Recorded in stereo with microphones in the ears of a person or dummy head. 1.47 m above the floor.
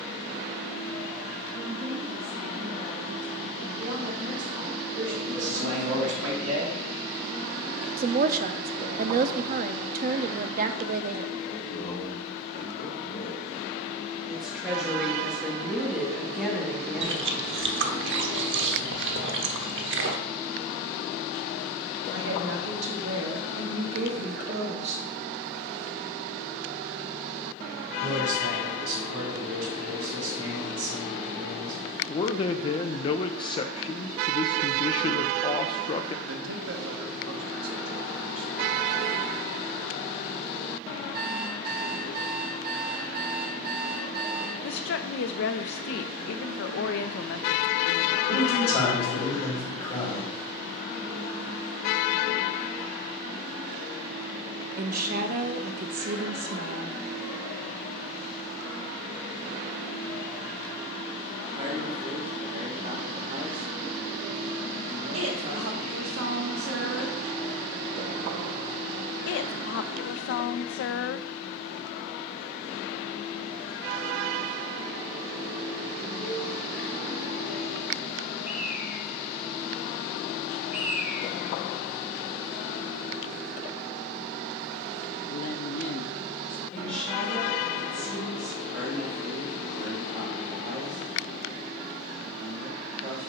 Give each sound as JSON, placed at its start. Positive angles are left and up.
{"t": 1.5, "sound": "a woman speaking", "side_deg": -50, "distance_m": 2.5}
{"t": 3.8, "sound": "a woman speaking", "side_deg": -50, "distance_m": 3.0}
{"t": 5.3, "sound": "a man speaking", "side_deg": -80, "distance_m": 2.5}
{"t": 8.0, "sound": "a woman speaking", "side_deg": -50, "distance_m": 0.6}
{"t": 11.4, "sound": "a man speaking", "side_deg": 45, "distance_m": 3.0}
{"t": 14.3, "sound": "a woman speaking", "side_deg": -5, "distance_m": 2.5}
{"t": 17.0, "sound": "chewing", "side_deg": -65, "distance_m": 1.1}
{"t": 22.1, "sound": "a woman speaking", "side_deg": -70, "distance_m": 2.0}
{"t": 28.0, "sound": "a man speaking", "side_deg": -80, "distance_m": 3.5}
{"t": 32.1, "sound": "a man speaking", "side_deg": 25, "distance_m": 0.7}
{"t": 36.2, "sound": "a man speaking", "side_deg": -80, "distance_m": 1.2}
{"t": 41.1, "sound": "an alarm clock", "side_deg": -55, "distance_m": 2.0}
{"t": 44.6, "sound": "a woman speaking", "side_deg": 60, "distance_m": 0.7}
{"t": 48.3, "sound": "a man speaking", "side_deg": 25, "distance_m": 4.0}
{"t": 54.8, "sound": "a woman speaking", "side_deg": -50, "distance_m": 0.8}
{"t": 61.5, "sound": "a man speaking", "side_deg": -45, "distance_m": 3.0}
{"t": 65.1, "sound": "a woman speaking", "side_deg": -85, "distance_m": 1.8}
{"t": 69.3, "sound": "a woman speaking", "side_deg": 65, "distance_m": 0.5}
{"t": 76.2, "sound": "a cowbell", "side_deg": -55, "distance_m": 4.5}
{"t": 78.5, "sound": "a bird", "side_deg": -15, "distance_m": 3.5}
{"t": 85.3, "sound": "a woman speaking", "side_deg": 50, "distance_m": 0.5}
{"t": 86.7, "sound": "a woman speaking", "side_deg": 5, "distance_m": 2.5}
{"t": 88.7, "sound": "a man speaking", "side_deg": -50, "distance_m": 3.0}